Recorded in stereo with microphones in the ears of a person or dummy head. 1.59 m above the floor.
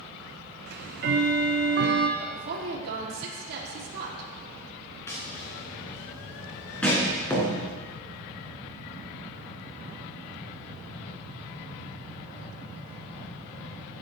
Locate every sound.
0.7 s ticking: 55° right (ahead or behind), 1.0 m
2.2 s a woman speaking: 55° right (ahead or behind), 3.5 m
5.1 s tapping: 10° left (ahead or behind), 3 m
6.8 s a thud: 5° left (ahead or behind), 4.5 m